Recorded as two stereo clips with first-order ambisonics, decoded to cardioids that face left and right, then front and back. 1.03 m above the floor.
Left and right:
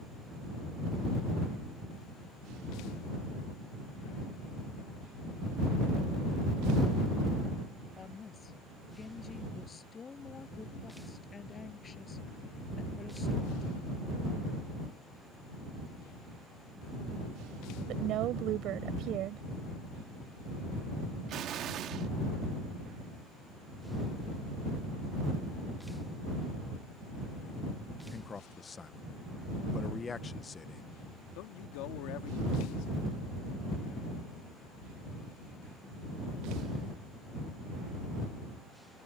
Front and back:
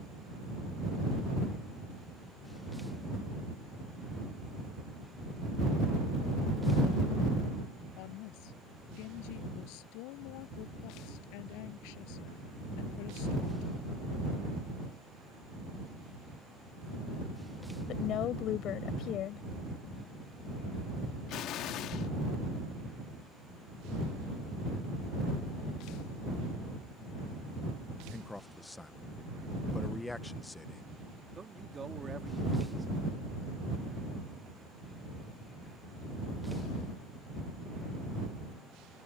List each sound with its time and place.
8.0 s a woman speaking: 20° left
17.9 s a woman speaking: 45° right
21.3 s an explosion: 40° right
28.1 s a man speaking: 60° left
31.4 s a man speaking: 105° left